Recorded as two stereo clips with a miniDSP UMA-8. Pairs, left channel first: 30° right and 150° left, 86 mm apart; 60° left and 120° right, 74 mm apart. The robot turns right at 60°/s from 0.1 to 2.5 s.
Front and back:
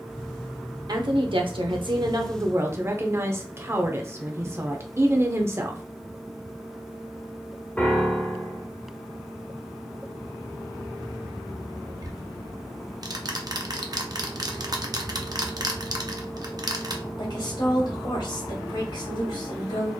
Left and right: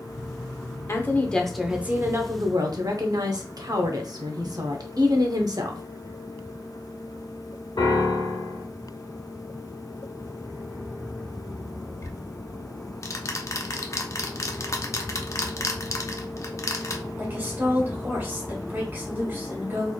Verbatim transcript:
Anthony Dexter had seen enough of the world to recognize cowardice when he saw it, even in himself. Like a stalled horse that breaks loose and goes.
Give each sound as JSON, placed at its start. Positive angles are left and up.
{"t": 0.9, "sound": "a woman speaking", "azimuth_deg": 110, "distance_m": 0.8}
{"t": 7.8, "sound": "a piano", "azimuth_deg": 45, "distance_m": 0.9}
{"t": 12.0, "sound": "ticking", "azimuth_deg": 110, "distance_m": 0.6}
{"t": 17.2, "sound": "a woman speaking", "azimuth_deg": -60, "distance_m": 2.0}